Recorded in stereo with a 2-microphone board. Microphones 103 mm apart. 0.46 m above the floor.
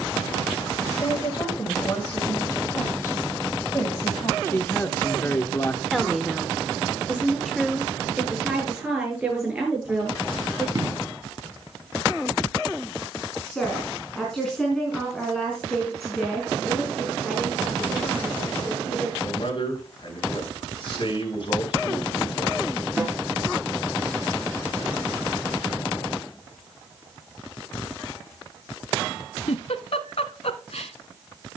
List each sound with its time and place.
1.0 s a woman speaking: 40° left (ahead or behind), 2.5 m; by 4.4 s 25° left (ahead or behind), 4 m
4.5 s a woman speaking: 20° left (ahead or behind), 0.8 m
5.9 s a woman speaking: centre (ahead or behind), 1.4 m
8.1 s a woman speaking: 10° right (ahead or behind), 7 m
10.8 s an explosion: 40° right (ahead or behind), 2 m
13.5 s a woman speaking: 5° left (ahead or behind), 4 m
19.2 s a man speaking: 50° left (ahead or behind), 4 m
23.0 s a snare drum: 20° right (ahead or behind), 3 m
29.5 s a giggle: 80° left, 0.9 m